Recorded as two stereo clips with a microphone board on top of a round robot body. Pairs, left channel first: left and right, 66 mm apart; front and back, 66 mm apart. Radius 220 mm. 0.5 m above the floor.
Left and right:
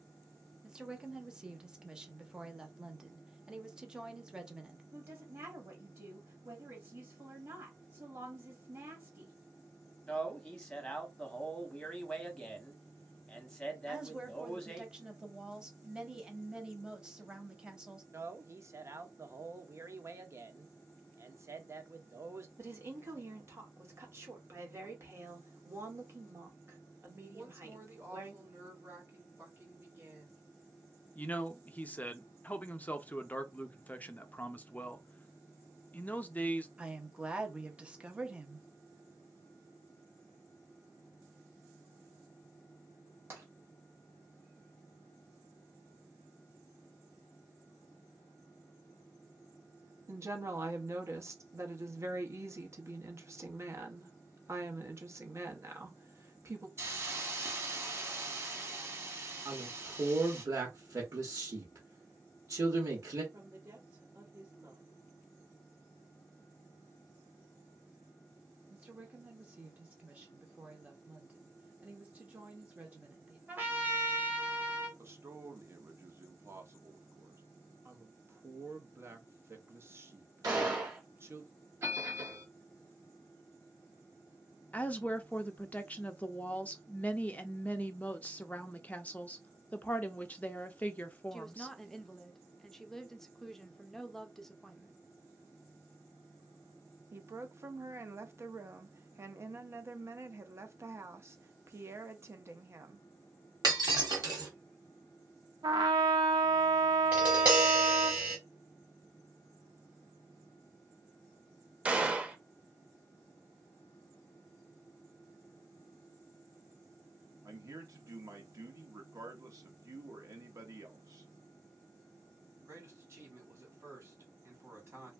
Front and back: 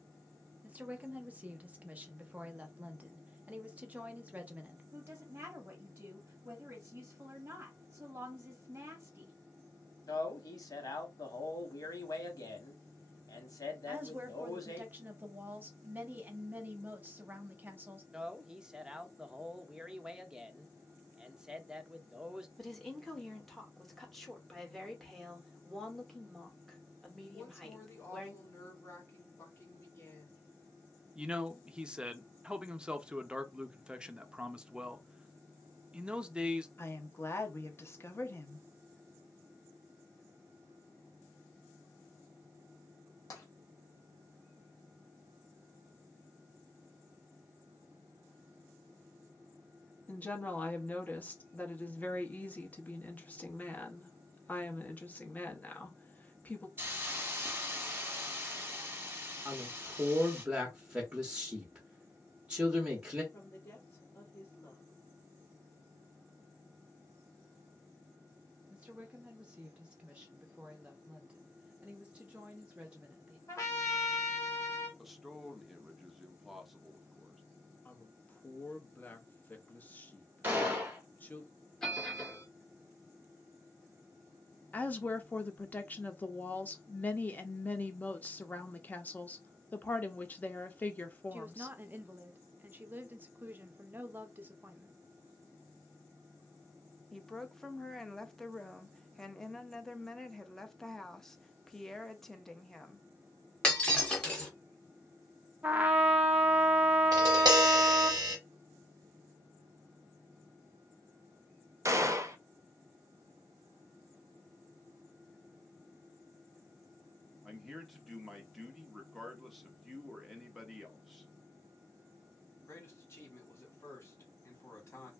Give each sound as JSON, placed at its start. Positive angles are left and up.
{"t": 0.6, "sound": "a woman speaking", "azimuth_deg": -155, "distance_m": 0.9}
{"t": 4.9, "sound": "a woman speaking", "azimuth_deg": -125, "distance_m": 1.2}
{"t": 10.1, "sound": "a man speaking", "azimuth_deg": 10, "distance_m": 1.4}
{"t": 13.9, "sound": "a woman speaking", "azimuth_deg": -155, "distance_m": 1.2}
{"t": 18.1, "sound": "a man speaking", "azimuth_deg": -105, "distance_m": 0.9}
{"t": 22.6, "sound": "a woman speaking", "azimuth_deg": -85, "distance_m": 1.6}
{"t": 27.3, "sound": "a woman speaking", "azimuth_deg": -40, "distance_m": 1.8}
{"t": 31.1, "sound": "a man speaking", "azimuth_deg": 120, "distance_m": 0.7}
{"t": 36.8, "sound": "a woman speaking", "azimuth_deg": -25, "distance_m": 1.0}
{"t": 43.3, "sound": "tapping", "azimuth_deg": -35, "distance_m": 0.7}
{"t": 50.1, "sound": "a woman speaking", "azimuth_deg": -60, "distance_m": 1.1}
{"t": 56.8, "sound": "a hiss", "azimuth_deg": -130, "distance_m": 1.3}
{"t": 59.5, "sound": "a woman speaking", "azimuth_deg": -105, "distance_m": 1.1}
{"t": 63.3, "sound": "a woman speaking", "azimuth_deg": -40, "distance_m": 1.8}
{"t": 68.7, "sound": "a woman speaking", "azimuth_deg": -125, "distance_m": 0.9}
{"t": 73.5, "sound": "a trumpet", "azimuth_deg": -30, "distance_m": 1.9}
{"t": 75.0, "sound": "a man speaking", "azimuth_deg": -95, "distance_m": 0.9}
{"t": 77.8, "sound": "a woman speaking", "azimuth_deg": -55, "distance_m": 1.0}
{"t": 80.4, "sound": "a gunshot", "azimuth_deg": -120, "distance_m": 0.7}
{"t": 81.8, "sound": "a bell", "azimuth_deg": -75, "distance_m": 1.6}
{"t": 84.7, "sound": "a woman speaking", "azimuth_deg": 40, "distance_m": 0.7}
{"t": 91.3, "sound": "a woman speaking", "azimuth_deg": 170, "distance_m": 0.7}
{"t": 97.1, "sound": "a woman speaking", "azimuth_deg": -80, "distance_m": 0.8}
{"t": 103.6, "sound": "breaking glass", "azimuth_deg": -75, "distance_m": 1.1}
{"t": 105.6, "sound": "a trumpet", "azimuth_deg": -110, "distance_m": 0.5}
{"t": 107.1, "sound": "tapping", "azimuth_deg": -155, "distance_m": 0.6}
{"t": 111.8, "sound": "a gunshot", "azimuth_deg": -155, "distance_m": 0.7}
{"t": 117.5, "sound": "a man speaking", "azimuth_deg": -90, "distance_m": 1.0}
{"t": 122.6, "sound": "a man speaking", "azimuth_deg": -45, "distance_m": 2.0}